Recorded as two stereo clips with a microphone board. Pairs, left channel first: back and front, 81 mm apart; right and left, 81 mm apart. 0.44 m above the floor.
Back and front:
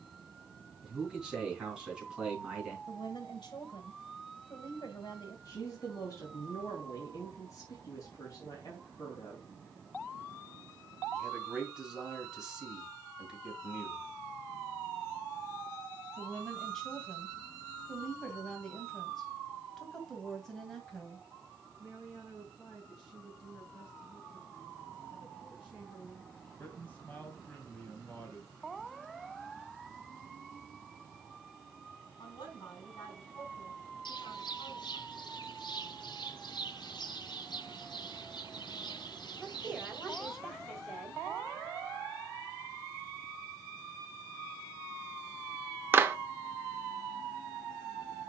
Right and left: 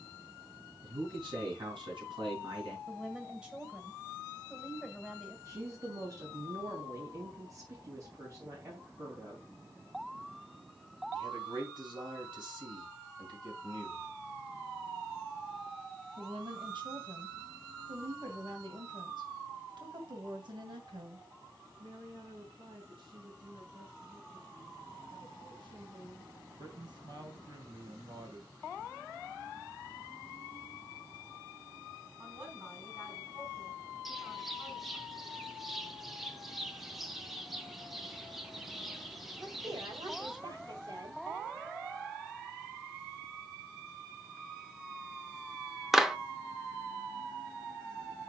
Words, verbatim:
Who could say how such a play might end? The women and children who lingered around the... She's the most abnormally inconspicuous person I ever heard of. I had a great desire to see and to get new. The women and children who lingered around the entrance took up the words in an echo. Mariana replied that she would do her best to look at me. Have a coat, Chamberlain. Britton smiled grimly and nodded. On one body, that of the culprit, he found a parasol. Look here, I like these ducks, I said.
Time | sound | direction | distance
0.8 | a man speaking | 80° left | 3.5 m
2.9 | a woman speaking | 165° left | 2.5 m
5.5 | a woman speaking | 135° left | 3 m
11.1 | a man speaking | 80° left | 3 m
16.2 | a woman speaking | 95° left | 2 m
21.8 | a woman speaking | 85° left | 4.5 m
26.6 | a man speaking | 110° left | 3 m
32.2 | a woman speaking | 155° left | 3.5 m
34.0 | a bird | straight behind | 0.9 m
39.4 | a woman speaking | 85° left | 2.5 m
45.9 | a clap | 10° left | 0.6 m